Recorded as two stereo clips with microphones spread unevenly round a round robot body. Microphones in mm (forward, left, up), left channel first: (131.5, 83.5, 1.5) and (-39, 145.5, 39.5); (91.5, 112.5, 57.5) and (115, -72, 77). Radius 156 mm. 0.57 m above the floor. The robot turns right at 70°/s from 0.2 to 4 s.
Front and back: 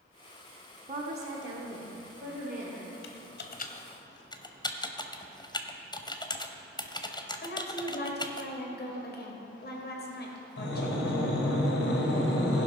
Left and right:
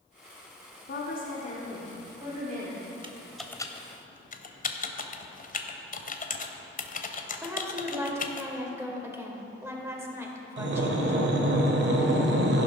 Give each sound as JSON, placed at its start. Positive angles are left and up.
{"t": 0.9, "sound": "a woman speaking", "azimuth_deg": 105, "distance_m": 1.5}
{"t": 3.0, "sound": "typing on a keyboard", "azimuth_deg": -20, "distance_m": 1.1}
{"t": 7.4, "sound": "a woman speaking", "azimuth_deg": -5, "distance_m": 2.5}
{"t": 10.6, "sound": "breathing", "azimuth_deg": -60, "distance_m": 1.3}